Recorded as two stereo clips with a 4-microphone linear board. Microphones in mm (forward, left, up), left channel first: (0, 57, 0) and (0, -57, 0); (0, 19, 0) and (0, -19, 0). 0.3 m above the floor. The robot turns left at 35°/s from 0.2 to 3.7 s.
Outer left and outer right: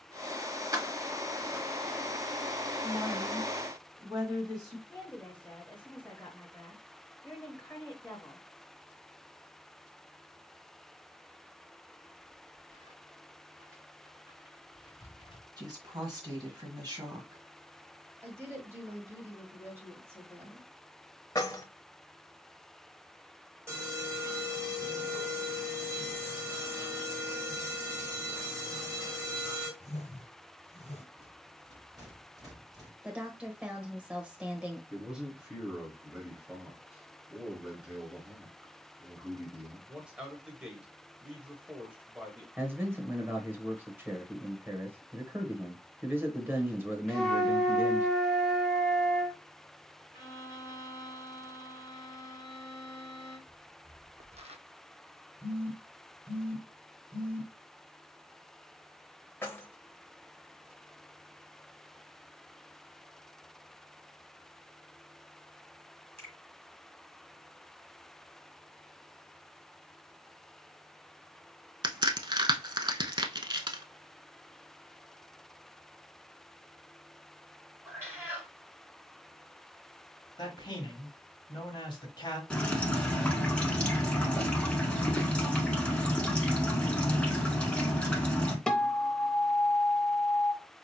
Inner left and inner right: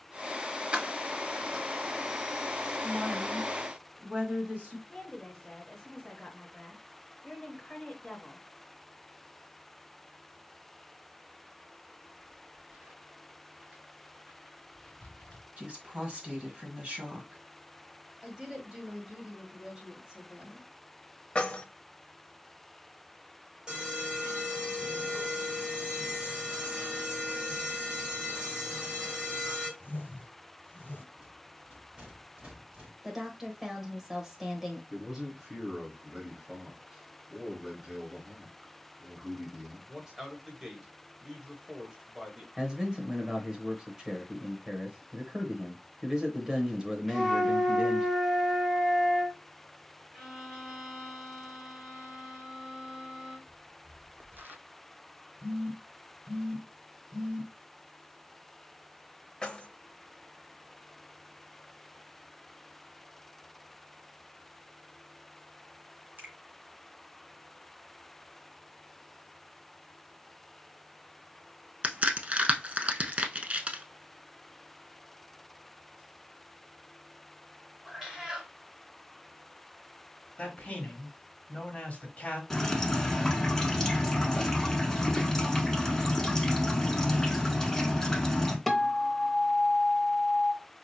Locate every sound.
0.7 s keys jangling: 30° right (ahead or behind), 0.9 m; by 1.7 s 5° right (ahead or behind), 0.9 m
2.8 s a woman speaking: 20° right, 2 m; by 4.8 s 50° right, 2 m
4.9 s a woman speaking: 15° left (ahead or behind), 1.0 m
11.7 s footsteps: 50° right (ahead or behind), 3 m; by 15.5 s 50° left (ahead or behind), 0.8 m
15.6 s a woman speaking: 35° right (ahead or behind), 1.5 m
18.2 s a woman speaking: 20° right (ahead or behind), 1.7 m
21.4 s keys jangling: 30° left (ahead or behind), 0.7 m
23.7 s an alarm: 20° right (ahead or behind), 1.7 m
29.8 s a whoosh: 70° left (ahead or behind), 1.3 m
31.1 s a rattle: 35° right (ahead or behind), 3 m
33.0 s a woman speaking: 10° right (ahead or behind), 0.9 m
34.9 s a man speaking: 5° right (ahead or behind), 1.3 m
39.9 s a man speaking: 10° right (ahead or behind), 1.1 m
42.6 s a man speaking: 20° right (ahead or behind), 1.0 m
47.1 s a flute: centre (ahead or behind), 1.5 m
50.1 s a violin: 25° right (ahead or behind), 1.6 m
53.5 s footsteps: 80° right, 1.4 m; by 54.6 s 65° right (ahead or behind), 0.6 m
55.4 s a phone buzzing: 15° left (ahead or behind), 1.4 m
59.4 s keys jangling: 20° left (ahead or behind), 0.7 m
66.2 s a finger snap: 60° right (ahead or behind), 2.5 m
71.8 s a crack: 40° right (ahead or behind), 0.6 m
77.8 s a cat meowing: 20° right (ahead or behind), 1.8 m
80.4 s a man speaking: 40° left (ahead or behind), 1.7 m
82.5 s dripping: 10° left (ahead or behind), 0.9 m
88.7 s a guitar: 10° left (ahead or behind), 0.7 m